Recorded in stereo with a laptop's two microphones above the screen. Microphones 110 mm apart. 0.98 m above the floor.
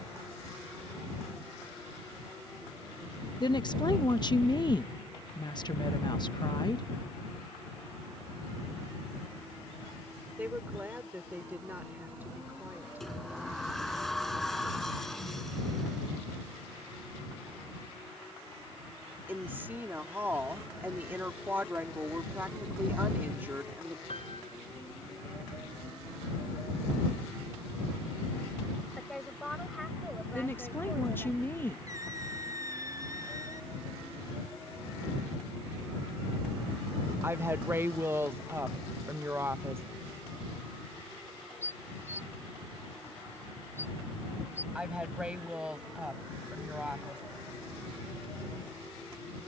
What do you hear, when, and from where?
3.4 s a woman speaking: 40° left (ahead or behind)
10.4 s a woman speaking: 15° right (ahead or behind)
13.0 s a sliding door: 5° left (ahead or behind)
19.3 s a woman speaking: 20° right (ahead or behind)
24.1 s a piano: 60° left (ahead or behind)
29.0 s a woman speaking: centre (ahead or behind)
30.3 s a woman speaking: 20° left (ahead or behind)
31.9 s a squeak: 30° right (ahead or behind)
37.2 s a woman speaking: 20° right (ahead or behind)
41.6 s dishes clattering: 20° left (ahead or behind)
44.8 s a woman speaking: 10° right (ahead or behind)